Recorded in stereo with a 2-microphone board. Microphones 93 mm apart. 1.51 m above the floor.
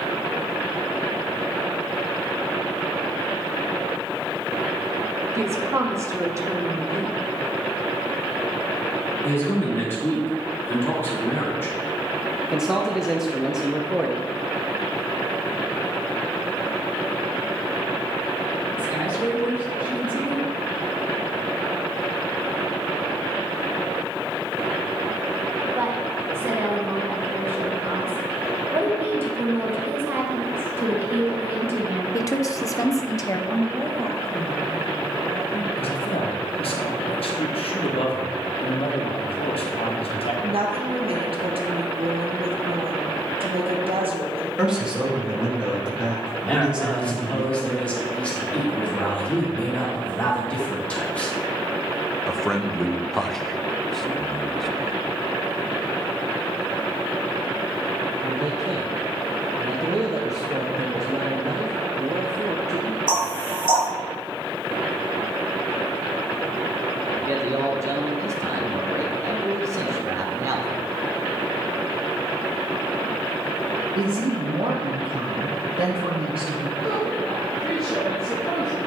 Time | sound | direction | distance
5.3 | a woman speaking | 30° right (ahead or behind) | 1.1 m
9.2 | a man speaking | 25° left (ahead or behind) | 2 m
12.4 | a man speaking | 5° right (ahead or behind) | 0.6 m
18.8 | a man speaking | 20° right (ahead or behind) | 3 m
25.8 | a woman speaking | 20° right (ahead or behind) | 1.7 m
32.1 | a woman speaking | 35° left (ahead or behind) | 0.6 m
33.5 | a woman speaking | 30° right (ahead or behind) | 1.0 m
35.8 | a man speaking | 75° left (ahead or behind) | 1.1 m
40.4 | a woman speaking | 75° right (ahead or behind) | 1.3 m
44.6 | a man speaking | 10° right (ahead or behind) | 1.8 m
46.4 | a man speaking | 15° left (ahead or behind) | 2.0 m
52.3 | a man speaking | centre (ahead or behind) | 0.7 m
58.2 | a man speaking | 40° right (ahead or behind) | 0.7 m
63.1 | knocking | 55° right (ahead or behind) | 2.5 m
67.0 | a man speaking | 30° right (ahead or behind) | 1.1 m
74.0 | a woman speaking | 65° right (ahead or behind) | 0.9 m
76.8 | a woman speaking | 5° left (ahead or behind) | 2 m